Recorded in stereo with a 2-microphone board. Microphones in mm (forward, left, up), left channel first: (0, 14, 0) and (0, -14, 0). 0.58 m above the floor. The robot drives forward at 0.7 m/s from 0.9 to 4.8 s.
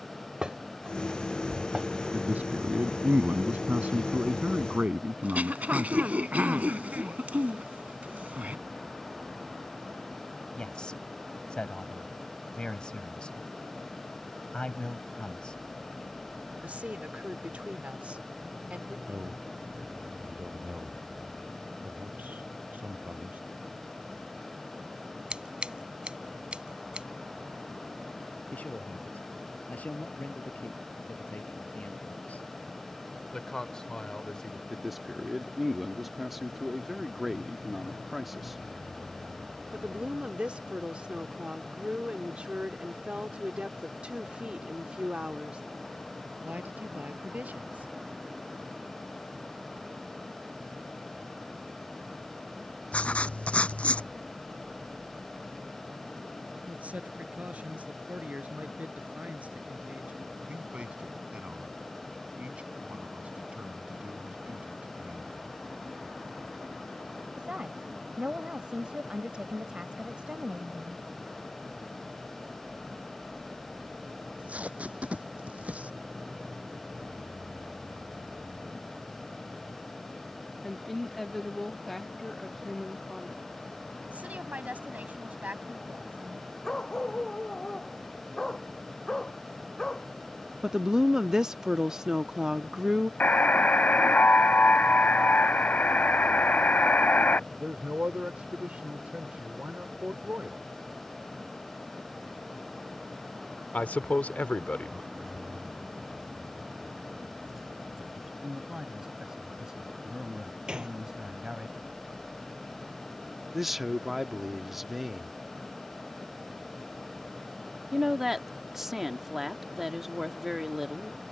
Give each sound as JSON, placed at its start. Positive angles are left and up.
{"t": 0.4, "sound": "dishes clattering", "side_deg": -35}
{"t": 2.1, "sound": "a man speaking", "side_deg": -65}
{"t": 5.2, "sound": "throat clearing", "side_deg": -65}
{"t": 10.5, "sound": "a man speaking", "side_deg": 30}
{"t": 16.6, "sound": "a woman speaking", "side_deg": -55}
{"t": 19.1, "sound": "a man speaking", "side_deg": -70}
{"t": 25.3, "sound": "scissors", "side_deg": -35}
{"t": 28.5, "sound": "a man speaking", "side_deg": 60}
{"t": 33.3, "sound": "a man speaking", "side_deg": 25}
{"t": 34.7, "sound": "a man speaking", "side_deg": -5}
{"t": 39.7, "sound": "a woman speaking", "side_deg": -40}
{"t": 46.4, "sound": "a woman speaking", "side_deg": -65}
{"t": 52.9, "sound": "writing", "side_deg": 45}
{"t": 56.7, "sound": "a man speaking", "side_deg": -55}
{"t": 60.4, "sound": "a man speaking", "side_deg": -45}
{"t": 67.4, "sound": "a woman speaking", "side_deg": -35}
{"t": 74.2, "sound": "tape being pulled", "side_deg": -50}
{"t": 80.6, "sound": "a woman speaking", "side_deg": 5}
{"t": 84.1, "sound": "a woman speaking", "side_deg": -60}
{"t": 86.6, "sound": "a dog barking", "side_deg": 25}
{"t": 90.6, "sound": "a woman speaking", "side_deg": -20}
{"t": 93.2, "sound": "a buzzer", "side_deg": 75}
{"t": 97.5, "sound": "a man speaking", "side_deg": -50}
{"t": 103.7, "sound": "a man speaking", "side_deg": 65}
{"t": 105.1, "sound": "keys jangling", "side_deg": -5}
{"t": 108.4, "sound": "a man speaking", "side_deg": -20}
{"t": 110.7, "sound": "a gunshot", "side_deg": -30}
{"t": 113.5, "sound": "a man speaking", "side_deg": -10}
{"t": 117.9, "sound": "a woman speaking", "side_deg": -10}